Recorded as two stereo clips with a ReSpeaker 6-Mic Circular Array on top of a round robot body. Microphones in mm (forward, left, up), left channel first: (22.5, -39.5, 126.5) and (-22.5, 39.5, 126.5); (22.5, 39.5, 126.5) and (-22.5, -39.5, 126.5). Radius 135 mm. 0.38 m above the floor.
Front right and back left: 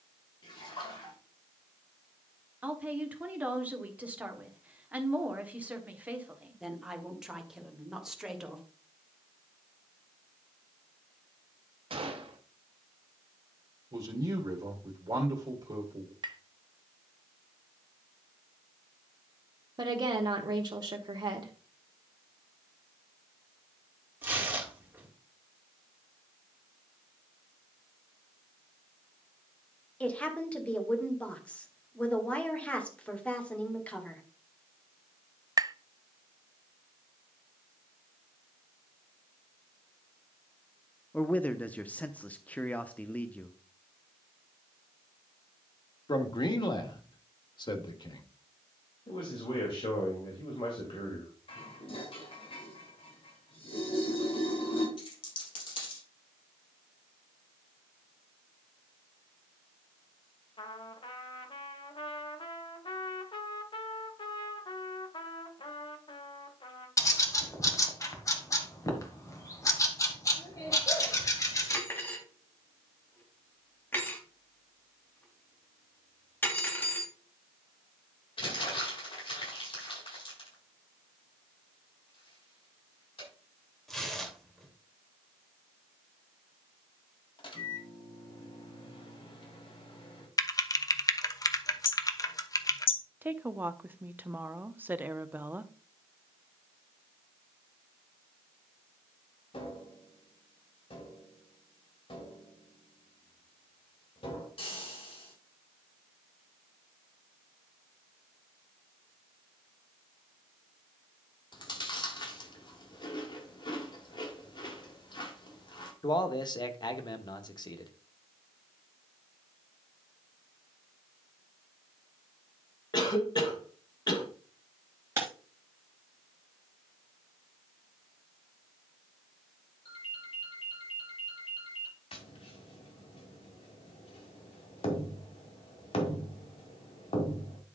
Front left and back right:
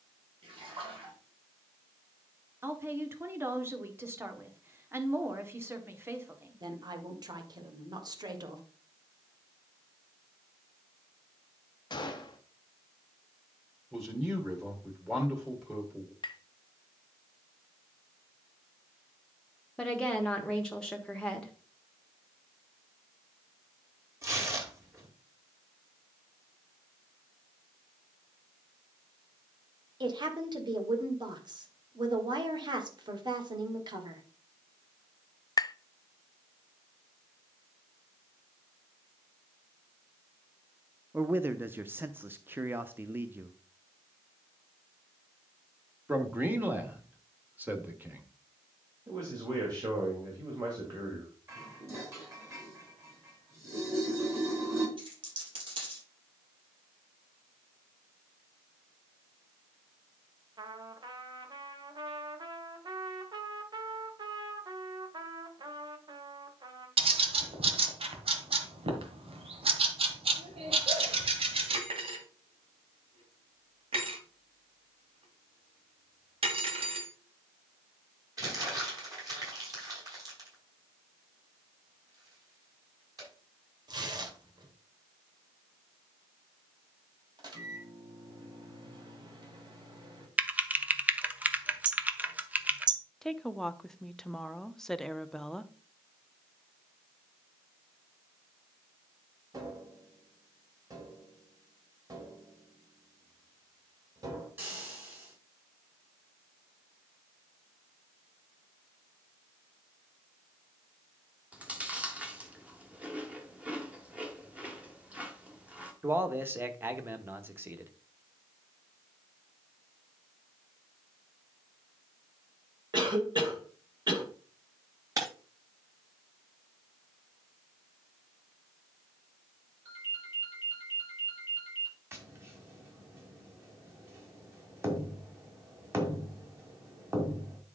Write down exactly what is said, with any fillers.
I'll pay you twenty dollars a week to start with, and more if you serve me faithfully. Then I won't try killing him, not straight off. Was a new river with wonderful purple. But again, Aunt Rachel shook her head. It happened to be a wooden box with a wire hasp for fastening the cover. Or whither does your senseless curiosity lead you? From Greenland, said the king. It was his way of showing that he was my superior. Take a walk with me tomorrow, said Arabella. To all this, Ag- Agamemnon succeeded.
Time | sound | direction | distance
0.4 | a splash | 90° right | 4 m
2.6 | a woman speaking | 175° right | 1.7 m
6.6 | a woman speaking | 155° right | 1.8 m
11.9 | a gunshot | 100° left | 1.2 m
13.9 | a man speaking | 155° left | 2 m
16.2 | tapping | 85° left | 0.9 m
19.8 | a woman speaking | 140° left | 1.3 m
24.2 | tearing paper | 175° right | 2.5 m
30.0 | a woman speaking | 135° right | 2.0 m
35.6 | tapping | 90° left | 0.5 m
41.1 | a man speaking | 105° right | 0.8 m
46.1 | a man speaking | 55° right | 1.5 m
49.1 | a man speaking | 70° right | 2 m
51.5 | dishes clattering | 60° right | 3.5 m
55.0 | a dropped coin | 85° right | 3.5 m
60.6 | a trumpet | 85° right | 1.5 m
67.0 | a bird | 115° right | 1.7 m
71.7 | cutlery clinking | 130° right | 2 m
78.4 | crumpling | 75° right | 5 m
83.9 | tearing paper | 145° right | 2.5 m
87.4 | a microwave | 80° right | 2 m
90.4 | typing on a keyboard | 60° right | 1.0 m
91.8 | hammering | 80° right | 0.7 m
93.2 | a woman speaking | 135° left | 0.8 m
99.5 | tapping | 75° right | 2.5 m
104.6 | frying | 55° right | 4.5 m
111.5 | chewing | 50° right | 1.8 m
116.0 | a man speaking | 60° right | 1.3 m
122.9 | a cough | 90° right | 3 m
125.2 | breaking glass | 175° right | 2.5 m
129.8 | a ringtone | 70° right | 7 m
132.1 | tapping | 60° right | 2 m